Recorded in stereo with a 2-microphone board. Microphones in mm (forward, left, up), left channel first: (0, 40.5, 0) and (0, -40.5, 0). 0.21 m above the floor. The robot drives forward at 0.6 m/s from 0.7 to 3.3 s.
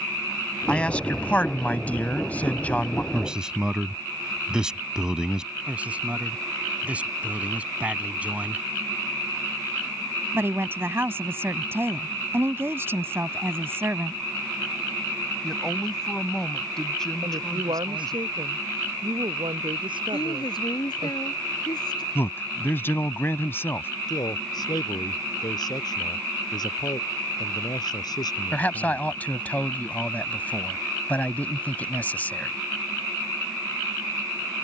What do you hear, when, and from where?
0.7 s a man speaking: 15° left (ahead or behind)
3.1 s a man speaking: 10° right (ahead or behind)
5.7 s a man speaking: 15° right (ahead or behind)
10.3 s a woman speaking: 30° right (ahead or behind)
15.4 s a woman speaking: 5° left (ahead or behind)
17.2 s a woman speaking: 80° right
20.1 s a woman speaking: 55° left (ahead or behind)
22.1 s a man speaking: 30° left (ahead or behind)
24.1 s a man speaking: 55° left (ahead or behind)
28.5 s a man speaking: 20° left (ahead or behind)